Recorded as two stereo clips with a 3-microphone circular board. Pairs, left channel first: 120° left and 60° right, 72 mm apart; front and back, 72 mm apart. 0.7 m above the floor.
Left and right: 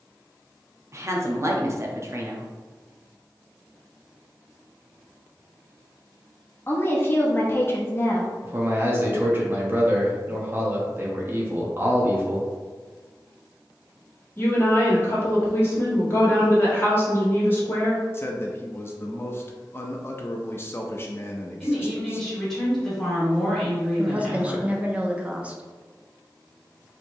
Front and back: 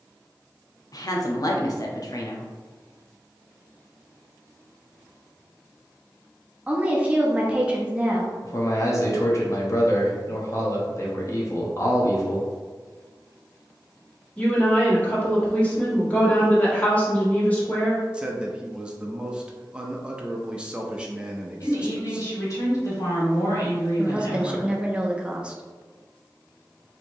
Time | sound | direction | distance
0.9 | a woman speaking | 20° right | 0.8 m
6.7 | a woman speaking | 125° left | 0.7 m
8.4 | a man speaking | 15° right | 0.9 m
14.4 | a woman speaking | 65° left | 1.5 m
18.1 | a man speaking | 115° left | 0.6 m
21.6 | a woman speaking | 35° left | 1.9 m
24.0 | a woman speaking | 120° right | 0.6 m